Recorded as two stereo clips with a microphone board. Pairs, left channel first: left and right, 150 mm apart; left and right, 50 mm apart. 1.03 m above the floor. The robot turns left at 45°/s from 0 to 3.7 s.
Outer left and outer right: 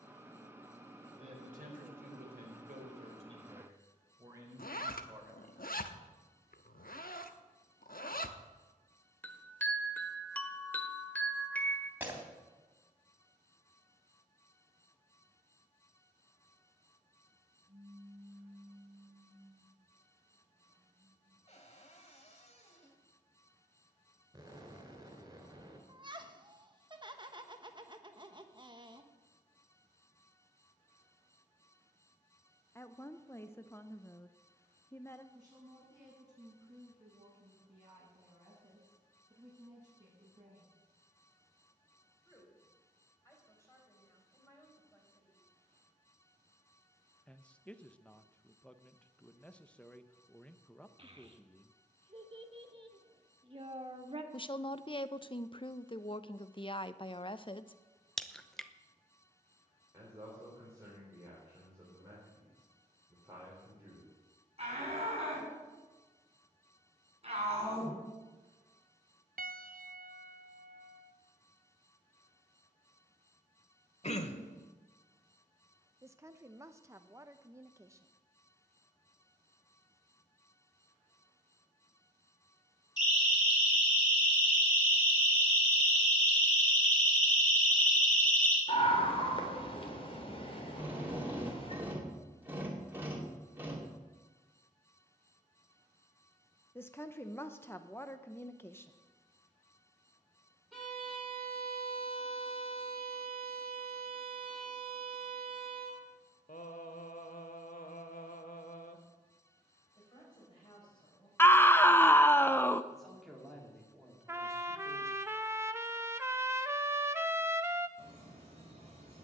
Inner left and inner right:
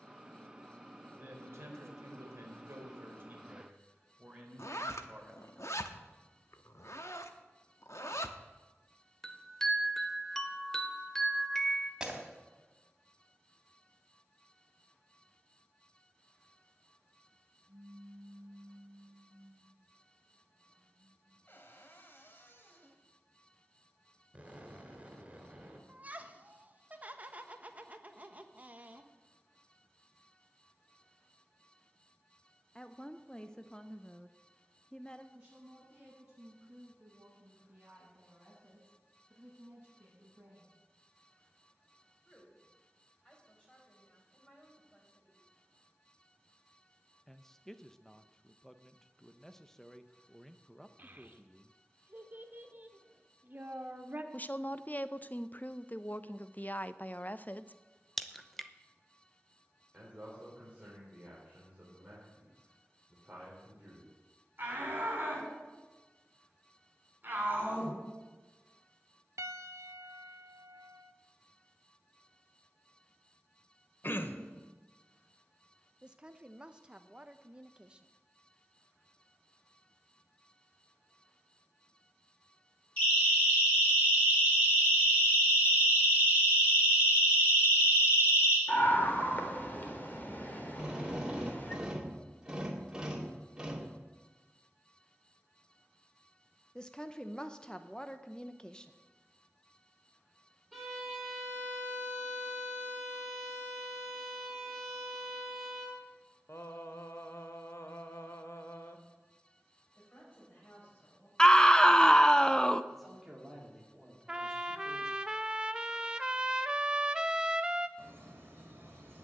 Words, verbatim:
They have potential to attend go-returns in the area or in and far out. At one place upon the road, he met a... We shall not be able to improve the working of the eye by our efforts, but we can educate the brain. True. I saw sharper now in my own perplexity. Hence it is not repugnant to a necessary or incorruptible being. You're right. We shall not be able to improve the working of the eye by our efforts. And also concerning the actions of the Maccabees, Matthias and Judas. Ah! Ow! This country must have water communication. This country must have water communication. Uh... The fronts of the houses are all... Ow! In South Carolina, they formed almost two-thirds.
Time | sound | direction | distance
1.2 | a man speaking | 45° right | 4 m
4.6 | a zipper | 75° left (ahead or behind) | 1.0 m
9.2 | a chime | 10° left (ahead or behind) | 1.2 m
12.0 | breaking glass | 10° right (ahead or behind) | 3 m
17.7 | a pop | 40° right (ahead or behind) | 4 m
21.5 | a cupboard door | 45° left (ahead or behind) | 2 m
24.3 | an explosion | 25° right (ahead or behind) | 3 m
25.9 | laughter | 30° right (ahead or behind) | 1.3 m
32.8 | a woman speaking | 15° left (ahead or behind) | 0.6 m
35.3 | a woman speaking | 25° right (ahead or behind) | 7 m
42.2 | a woman speaking | 20° left (ahead or behind) | 4.5 m
47.3 | a man speaking | 5° left (ahead or behind) | 0.8 m
51.0 | a child speaking | 40° right (ahead or behind) | 1.5 m
54.3 | a woman speaking | 35° left (ahead or behind) | 0.6 m
58.2 | a crack | 5° left (ahead or behind) | 0.7 m
59.9 | a man speaking | 20° right (ahead or behind) | 4 m
64.6 | a shout | 40° right (ahead or behind) | 8 m
69.4 | a piano | 75° right (ahead or behind) | 0.6 m
74.0 | throat clearing | 45° left (ahead or behind) | 1.1 m
76.0 | a woman speaking | 20° right (ahead or behind) | 0.6 m
83.0 | a siren | 30° left (ahead or behind) | 9.5 m
88.7 | a scream | 40° left (ahead or behind) | 3.5 m
90.8 | a drill | 15° right (ahead or behind) | 2.5 m
96.8 | a woman speaking | 15° left (ahead or behind) | 0.8 m
100.7 | a violin | centre (ahead or behind) | 7.5 m
106.5 | singing | 65° left (ahead or behind) | 1.3 m
110.0 | a woman speaking | 30° left (ahead or behind) | 6 m
111.4 | a scream | 15° left (ahead or behind) | 0.5 m
112.9 | a man speaking | centre (ahead or behind) | 2.5 m
114.3 | a trumpet | 15° right (ahead or behind) | 0.6 m
118.0 | laughter | 45° right (ahead or behind) | 4.5 m